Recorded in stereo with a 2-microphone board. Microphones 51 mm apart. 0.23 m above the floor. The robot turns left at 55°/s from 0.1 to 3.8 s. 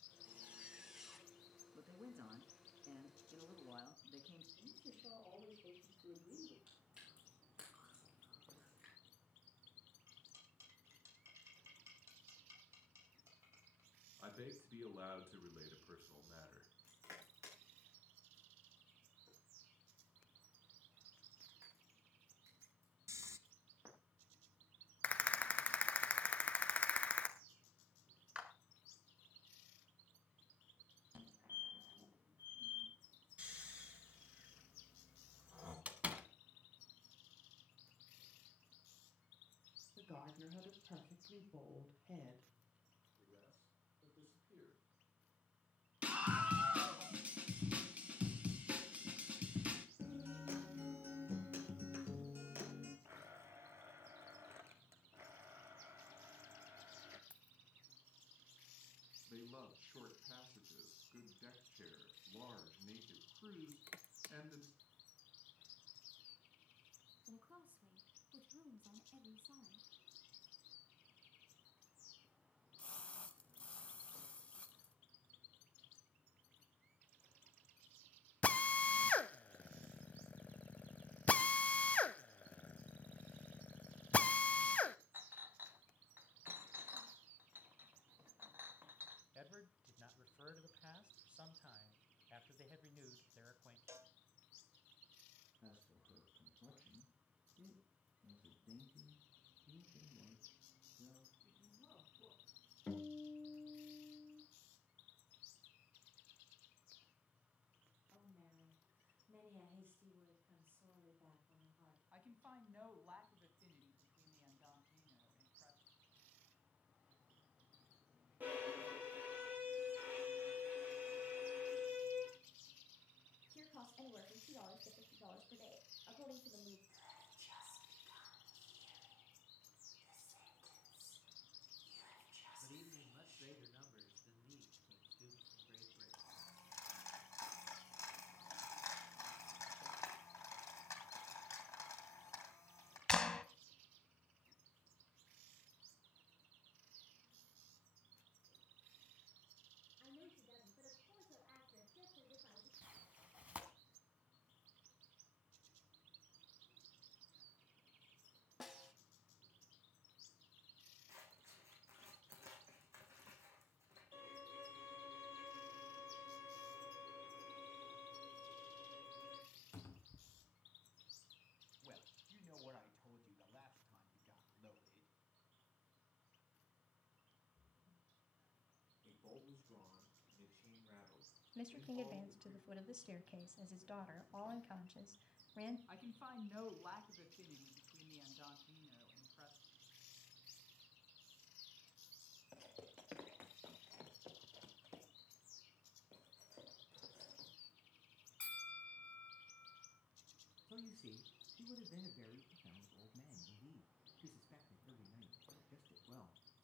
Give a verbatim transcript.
But they went on, and in a little while, they came to... Mister Shaw always takes us to agree with. I beg to be allowed to relate a personal matter. The gardener had a perfectly bald head. The rest had disappeared. They loved short passages, good deck chairs, large naked crews, and an and crossway with rooms on every side. Edward did not refer to the past for some time after they had renewed their acquaintance. As for her complexion, it was a dainty, beautiful white silk. Oh, Mary, many a hasty word comes sorely back on the heart. I can find no lack of affinity between the Andantino and Cresswell. Here costs anywhere from two dollars to fifty dollars per day, according to the movie. But even in much greater numbers than these came students from Great Britain. I know she doesn't, but of course he'll ask her just as if I was... Well, you know what I told you the last time you got loaded. A bolt was drawn, and the chain rattled. Mister King advanced to the foot of the staircase as his daughter, all unconscious, ran... I can find no lack of affinity between the Andantino and Cresswell. So you see, he would have been a very profound old man indeed, who suspected every night just as well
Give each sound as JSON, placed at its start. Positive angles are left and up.
{"t": 0.2, "sound": "a zipper", "azimuth_deg": -120, "distance_m": 2.0}
{"t": 1.7, "sound": "a man speaking", "azimuth_deg": -90, "distance_m": 2.5}
{"t": 4.6, "sound": "a man speaking", "side_deg": -20, "distance_m": 9.0}
{"t": 6.7, "sound": "chewing", "side_deg": -25, "distance_m": 8.0}
{"t": 10.1, "sound": "cutlery clinking", "side_deg": -70, "distance_m": 5.0}
{"t": 14.2, "sound": "a man speaking", "side_deg": -50, "distance_m": 3.5}
{"t": 16.9, "sound": "crushing", "side_deg": -75, "distance_m": 7.5}
{"t": 23.1, "sound": "snoring", "side_deg": -80, "distance_m": 0.6}
{"t": 25.0, "sound": "a rattle", "side_deg": 30, "distance_m": 1.1}
{"t": 28.4, "sound": "a clap", "side_deg": -20, "distance_m": 2.0}
{"t": 31.1, "sound": "a fire alarm", "side_deg": -40, "distance_m": 2.5}
{"t": 33.4, "sound": "snoring", "side_deg": -25, "distance_m": 9.5}
{"t": 35.9, "sound": "a door slam", "side_deg": -30, "distance_m": 1.3}
{"t": 40.0, "sound": "a woman speaking", "side_deg": -25, "distance_m": 4.0}
{"t": 43.2, "sound": "a man speaking", "side_deg": -50, "distance_m": 8.5}
{"t": 46.0, "sound": "a scream", "side_deg": -30, "distance_m": 2.5}
{"t": 50.0, "sound": "a guitar", "side_deg": -45, "distance_m": 2.5}
{"t": 53.0, "sound": "a blender", "side_deg": -65, "distance_m": 1.3}
{"t": 57.3, "sound": "keys jangling", "side_deg": -30, "distance_m": 0.7}
{"t": 59.3, "sound": "a man speaking", "side_deg": -30, "distance_m": 3.5}
{"t": 63.7, "sound": "crushing", "side_deg": -40, "distance_m": 0.5}
{"t": 67.3, "sound": "a woman speaking", "side_deg": -35, "distance_m": 2.0}
{"t": 72.8, "sound": "a splash", "side_deg": 25, "distance_m": 1.0}
{"t": 78.4, "sound": "a drill", "side_deg": 30, "distance_m": 0.5}
{"t": 85.1, "sound": "a clink", "side_deg": -45, "distance_m": 0.7}
{"t": 89.3, "sound": "a man speaking", "side_deg": -25, "distance_m": 1.2}
{"t": 93.9, "sound": "a cowbell", "side_deg": -65, "distance_m": 0.6}
{"t": 95.6, "sound": "a man speaking", "side_deg": -30, "distance_m": 4.0}
{"t": 101.4, "sound": "a woman speaking", "side_deg": 25, "distance_m": 3.0}
{"t": 102.9, "sound": "a guitar", "side_deg": 20, "distance_m": 2.5}
{"t": 108.1, "sound": "a woman speaking", "side_deg": -50, "distance_m": 9.5}
{"t": 112.1, "sound": "a woman speaking", "side_deg": -30, "distance_m": 1.9}
{"t": 118.4, "sound": "a violin", "side_deg": -40, "distance_m": 8.0}
{"t": 123.5, "sound": "a woman speaking", "side_deg": 15, "distance_m": 4.5}
{"t": 126.9, "sound": "whispering", "side_deg": -80, "distance_m": 8.0}
{"t": 132.6, "sound": "a man speaking", "side_deg": -45, "distance_m": 2.5}
{"t": 136.1, "sound": "a dropped coin", "side_deg": 85, "distance_m": 2.5}
{"t": 143.1, "sound": "a clap", "side_deg": 15, "distance_m": 0.9}
{"t": 150.0, "sound": "a woman speaking", "side_deg": -15, "distance_m": 4.5}
{"t": 152.8, "sound": "tearing paper", "side_deg": -30, "distance_m": 1.5}
{"t": 158.6, "sound": "a snare drum", "side_deg": -10, "distance_m": 0.5}
{"t": 161.1, "sound": "scissors", "side_deg": -70, "distance_m": 4.0}
{"t": 164.1, "sound": "a violin", "side_deg": -55, "distance_m": 6.0}
{"t": 169.7, "sound": "a cupboard door", "side_deg": 60, "distance_m": 1.5}
{"t": 171.8, "sound": "a man speaking", "side_deg": -25, "distance_m": 1.7}
{"t": 177.6, "sound": "a splash", "side_deg": -75, "distance_m": 4.0}
{"t": 179.0, "sound": "a man speaking", "side_deg": -60, "distance_m": 5.5}
{"t": 181.6, "sound": "a woman speaking", "side_deg": -20, "distance_m": 1.6}
{"t": 185.9, "sound": "a woman speaking", "side_deg": -30, "distance_m": 1.9}
{"t": 192.5, "sound": "footsteps", "side_deg": -15, "distance_m": 3.0}
{"t": 198.4, "sound": "a bell", "side_deg": 25, "distance_m": 1.8}
{"t": 200.7, "sound": "a man speaking", "side_deg": 5, "distance_m": 1.5}